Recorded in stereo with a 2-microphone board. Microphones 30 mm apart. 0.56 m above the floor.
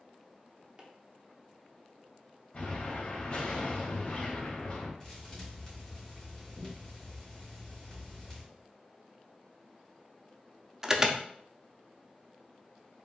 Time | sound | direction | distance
0.8 | chopping | 25° right (ahead or behind) | 1.0 m
2.5 | an explosion | 40° left (ahead or behind) | 1.4 m
5.0 | a thud | 20° left (ahead or behind) | 2.5 m
10.8 | an alarm | 20° right (ahead or behind) | 0.6 m